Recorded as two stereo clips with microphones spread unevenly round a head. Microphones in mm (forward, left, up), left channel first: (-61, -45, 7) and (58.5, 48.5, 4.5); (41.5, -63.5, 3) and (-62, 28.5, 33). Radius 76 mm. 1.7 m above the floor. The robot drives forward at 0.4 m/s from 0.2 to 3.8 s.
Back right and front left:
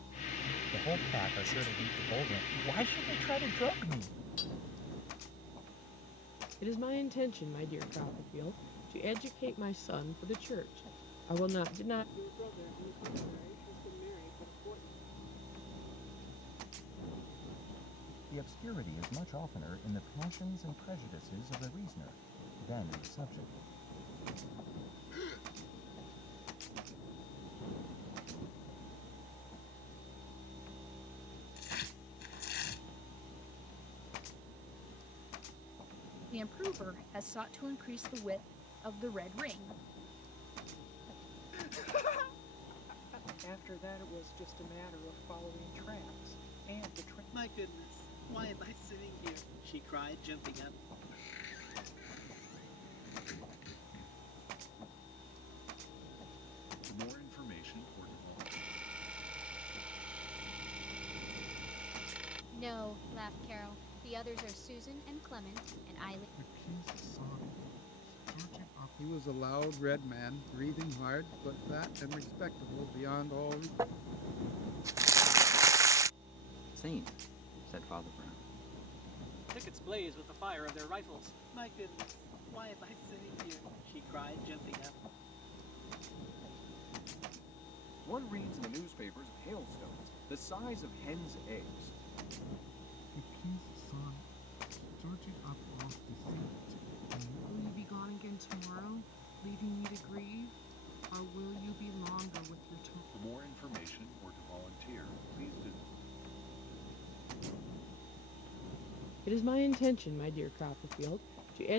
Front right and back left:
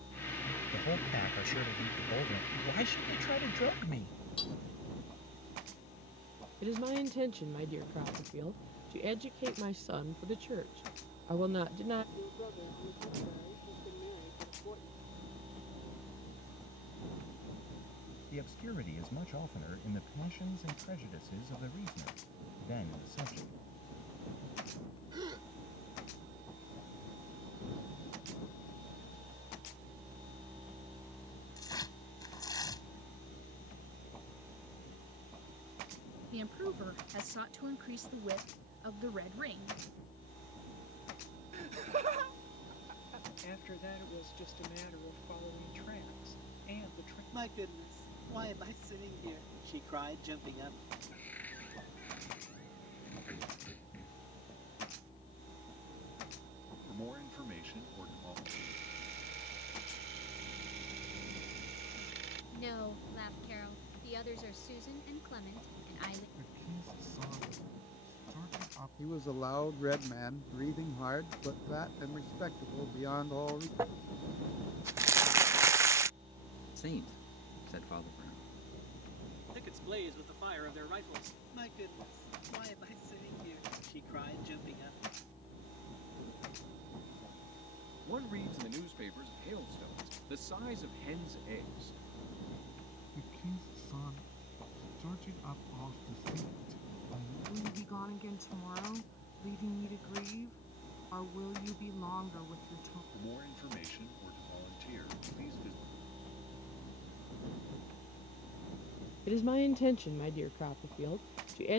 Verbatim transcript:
The whole pack. I should have eaten the whole drink. Why should they try to drug me? It is my intention, my dear Copperfield, to educate my son for the church. I will not deny your brother. On the contrary, he's been married but a fortnight. The obscurity is much oftener in the passions and prejudices of the reasoner than in the subject. The improver has sought to increase the width of the red ring. After that, it was just a matter of following tracks, and the tra- My goodness, why am I sitting here? She cried, jumping up. For more information or to all... No, laughed Carol. The others are Susan and Clement, and I live... Accused Sergeant. Sergeant Op- He was a loud red man, breathing hard, but fat and respectable beyond all... Re- Scenes, said Father Brown. Thickets blaze with the fire of their rifles. My goodness, why am I sitting here? She cried, jumping up. One reads in the newspapers of hailstones the size of hens' eggs. Accused son, Sergeant of all deceit. Will you be gone again tomorrow, leaving me to grieve? Or will you be longer with your tongue? For more information or to volunteer, please visit... It is my intention, my dear Copperfield, to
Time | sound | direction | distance
0.7 | a man speaking | 70° right | ?
2.5 | a man speaking | 60° right | ?
4.4 | hammering | 100° right | ?
6.6 | a woman speaking | 175° left | ?
12.1 | a woman speaking | 95° right | ?
18.3 | a man speaking | 70° right | ?
25.1 | a gasp | 165° right | ?
31.6 | tearing paper | 110° right | ?
36.3 | a woman speaking | 120° left | ?
41.5 | laughter | 175° left | ?
43.4 | a woman speaking | 65° right | ?
47.3 | a man speaking | 160° right | ?
51.1 | a cupboard door | 125° right | ?
56.9 | a man speaking | 145° right | ?
58.5 | a camera shutter | 120° left | ?
62.5 | a woman speaking | 50° right | ?
66.4 | a man speaking | 150° right | ?
69.0 | a man speaking | 115° right | ?
73.8 | crumpling | 100° left | ?
76.8 | a man speaking | 60° right | ?
79.5 | a man speaking | 125° left | ?
81.5 | a man speaking | 60° right | ?
88.0 | a man speaking | 145° left | ?
93.2 | a man speaking | 130° right | ?
97.5 | a woman speaking | 115° right | ?
103.1 | a man speaking | 65° right | ?
109.3 | a woman speaking | 90° right | ?